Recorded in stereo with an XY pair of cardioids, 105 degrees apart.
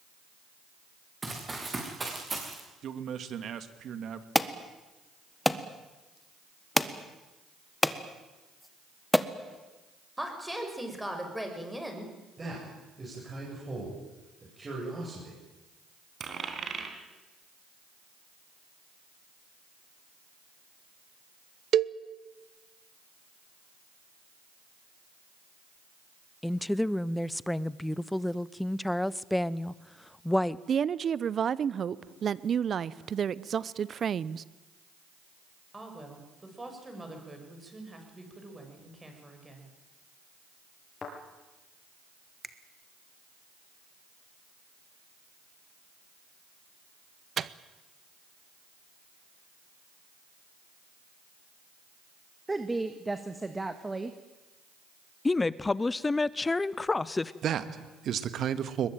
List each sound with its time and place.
1.2 s running footsteps: 20° right, 6.5 m
2.8 s a man speaking: 60° right, 2.5 m
4.3 s an alarm: 5° left, 1.4 m
10.2 s a woman speaking: 5° right, 6.5 m
12.4 s a man speaking: 25° right, 9 m
16.2 s a dropped coin: 50° right, 4 m
21.7 s a cowbell: 60° right, 1.0 m
26.4 s a woman speaking: 10° left, 0.7 m
30.7 s a woman speaking: 45° right, 0.9 m
35.7 s a woman speaking: 20° right, 7 m
41.0 s a thud: 40° left, 6.5 m
42.4 s a finger snap: 25° right, 1.5 m
47.4 s a microwave: 50° right, 0.9 m
52.5 s a woman speaking: 15° right, 1.7 m
55.2 s a woman speaking: 25° left, 0.5 m
57.4 s a man speaking: 60° right, 1.7 m